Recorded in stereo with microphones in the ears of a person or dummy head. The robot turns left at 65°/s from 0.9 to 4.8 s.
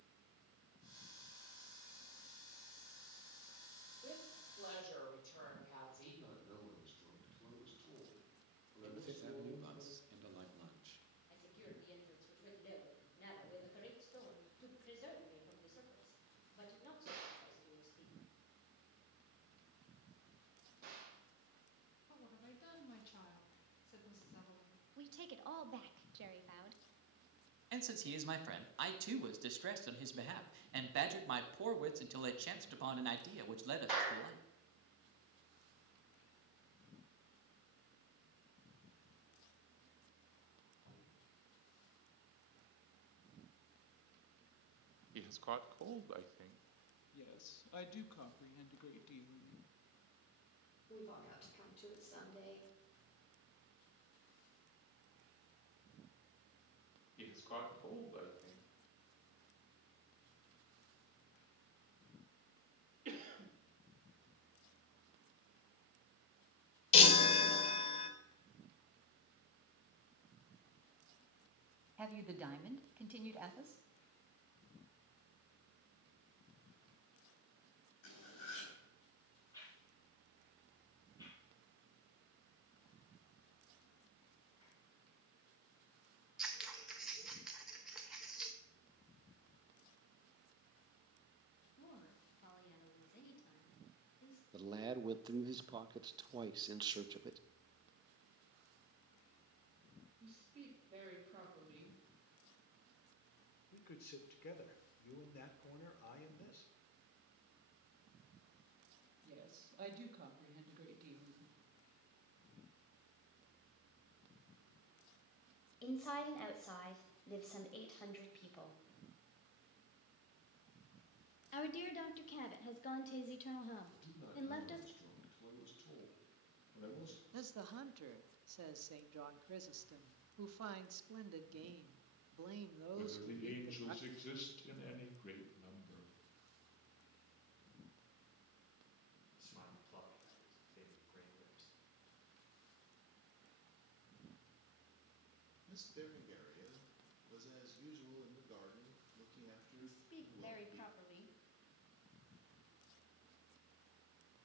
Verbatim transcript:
With pleasure, returned Patsy. I don't know when it was told. When it was told. On the Fifth Avenue bus and a light lunch. I secured the entrance which went low and narrow with a great stone to preserve me from the surface, but not so as to escape. Oh, what have I done, my child? Said Missus Evelyn. We take it all back, Jerry vowed. And since he is my friend, I too was distressed on his behalf, and badgered my poor wits until I chanced upon an idea which led us to life. He has caught cold, I think. Yes, I do comprehend a great deal. We've all got to come to it someday. He has caught cold, I think. Have you the diamond? Continued Athos. The lad went through his pockets twice in search of it. You speak very properly. We could sit together. You in that corner, I in this. Yes, I do comprehend a great deal. Inside and outside live some eight hundred people. Our dear Doctor Cabot has gone to his eternal home and left us. Was told. But I was. As the hunter, says Saint John Chrysostom, who finds splendid game, blame those whether who the angels the exist in any great number. Smiled Plotty at his big gray lips. Miss Berengaria was as usual in the garden, looking after. You speak very properly.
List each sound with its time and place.
4.0 s a woman speaking: 160° left, 5 m; by 6.3 s 105° left, 5 m
5.9 s a man speaking: 5° left (ahead or behind), 4 m
8.8 s a man speaking: 70° right (ahead or behind), 1.0 m
11.3 s a woman speaking: 45° left (ahead or behind), 3.5 m
17.1 s a gunshot: 50° right (ahead or behind), 1.3 m
22.1 s a woman speaking: 50° left (ahead or behind), 1.5 m
25.0 s a woman speaking: 60° right (ahead or behind), 0.8 m
27.7 s a man speaking: 55° right (ahead or behind), 0.9 m
33.9 s a clap: 5° right (ahead or behind), 4 m
40.9 s a cupboard door: 80° left, 4.5 m
45.1 s a man speaking: 70° right (ahead or behind), 0.5 m
47.1 s a woman speaking: 80° left, 0.9 m
50.9 s a woman speaking: 30° left (ahead or behind), 4.5 m
57.2 s a man speaking: 35° left (ahead or behind), 3 m
63.0 s a cough: 45° right (ahead or behind), 1.8 m
66.9 s a chime: 25° left (ahead or behind), 0.7 m
72.0 s a woman speaking: 5° right (ahead or behind), 0.7 m
78.0 s cutlery clinking: 75° left (ahead or behind), 4.5 m
79.5 s a whoosh: 10° left (ahead or behind), 4 m
86.4 s scissors: 5° right (ahead or behind), 0.8 m
91.8 s a woman speaking: 45° left (ahead or behind), 1.5 m
94.5 s a man speaking: 25° right (ahead or behind), 0.5 m
100.2 s a woman speaking: 25° right (ahead or behind), 3 m
103.7 s a man speaking: 50° left (ahead or behind), 1.0 m
109.2 s a woman speaking: 45° right (ahead or behind), 1.5 m
115.8 s a woman speaking: 25° left (ahead or behind), 0.8 m
121.5 s a woman speaking: 35° left (ahead or behind), 1.0 m
123.9 s a man speaking: 65° left (ahead or behind), 1.9 m
127.3 s a man speaking: 80° right, 0.6 m
132.9 s a man speaking: 35° left (ahead or behind), 1.9 m
139.3 s a man speaking: 40° left (ahead or behind), 4 m
145.7 s a man speaking: 25° right (ahead or behind), 1.4 m
149.8 s a woman speaking: 35° left (ahead or behind), 1.0 m